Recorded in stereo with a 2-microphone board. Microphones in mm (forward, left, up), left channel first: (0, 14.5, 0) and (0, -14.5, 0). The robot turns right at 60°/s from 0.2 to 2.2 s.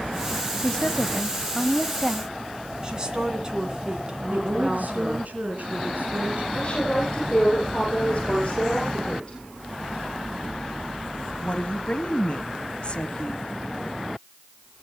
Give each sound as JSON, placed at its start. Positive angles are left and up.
{"t": 0.6, "sound": "a woman speaking", "side_deg": 30, "distance_m": 1.0}
{"t": 2.8, "sound": "a woman speaking", "side_deg": -25, "distance_m": 2.5}
{"t": 4.3, "sound": "a woman speaking", "side_deg": -65, "distance_m": 3.5}
{"t": 6.5, "sound": "a woman speaking", "side_deg": 30, "distance_m": 8.0}
{"t": 11.4, "sound": "a woman speaking", "side_deg": 40, "distance_m": 1.6}